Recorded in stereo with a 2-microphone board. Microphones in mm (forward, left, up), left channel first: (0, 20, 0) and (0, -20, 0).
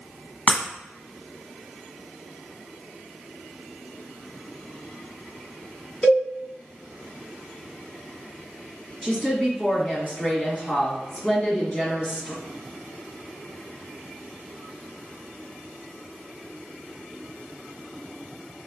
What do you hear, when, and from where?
0.5 s breaking glass: 25° left (ahead or behind), 0.8 m
6.0 s a cowbell: 30° left (ahead or behind), 1.9 m
9.0 s a woman speaking: 35° left (ahead or behind), 1.8 m